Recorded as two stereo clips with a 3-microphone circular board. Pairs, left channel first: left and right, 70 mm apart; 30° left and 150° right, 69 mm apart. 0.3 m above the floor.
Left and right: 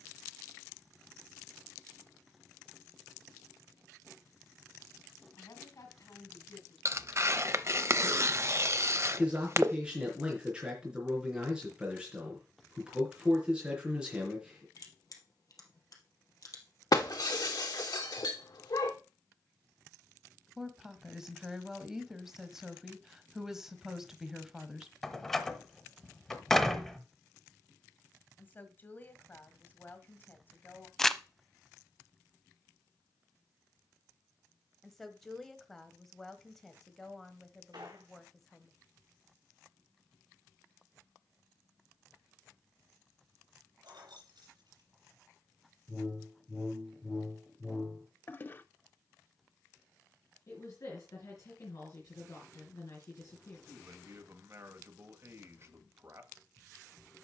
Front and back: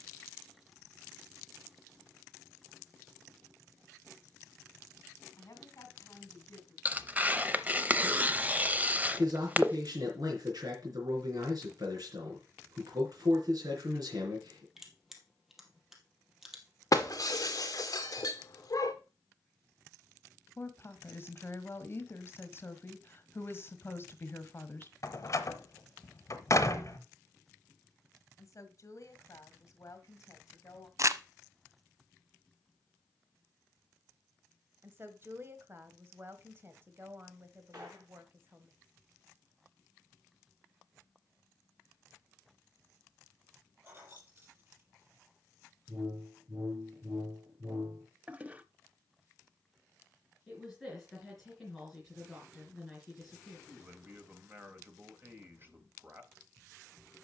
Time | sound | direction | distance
5.4 | a woman speaking | 65° left | 3 m
6.8 | tearing paper | 95° right | 0.7 m
9.2 | a man speaking | 165° right | 4 m
14.8 | crushing | 125° left | 2.5 m
16.9 | breaking glass | 65° left | 1.8 m
20.6 | a woman speaking | 10° right | 1.3 m
25.0 | a door slam | 5° left | 1.1 m
28.4 | a woman speaking | 40° left | 1.7 m
31.0 | crumpling | 175° left | 0.6 m
34.8 | a woman speaking | 175° left | 1.2 m
37.7 | a gunshot | 110° right | 5 m
43.8 | keys jangling | 100° right | 5 m
45.9 | a whoosh | straight behind | 2.5 m
48.3 | a toilet flushing | 145° left | 0.5 m
50.5 | a woman speaking | 120° left | 3.5 m
53.7 | a man speaking | 110° right | 1.8 m